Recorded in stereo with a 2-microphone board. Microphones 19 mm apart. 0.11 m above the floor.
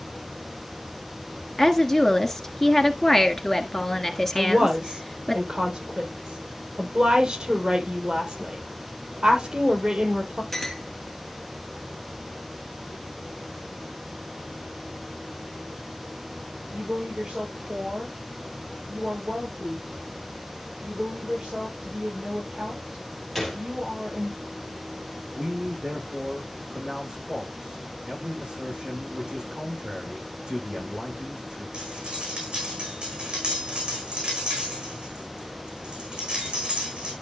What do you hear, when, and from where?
1.6 s a woman speaking: 20° left (ahead or behind), 1.4 m
4.3 s a woman speaking: 40° right (ahead or behind), 3.5 m
10.5 s a clink: 20° left (ahead or behind), 1.7 m
16.7 s a woman speaking: 40° right (ahead or behind), 7.5 m
23.4 s a gunshot: 15° left (ahead or behind), 3 m
25.3 s a man speaking: 40° right (ahead or behind), 6.5 m
31.7 s cutlery clinking: 50° right (ahead or behind), 5 m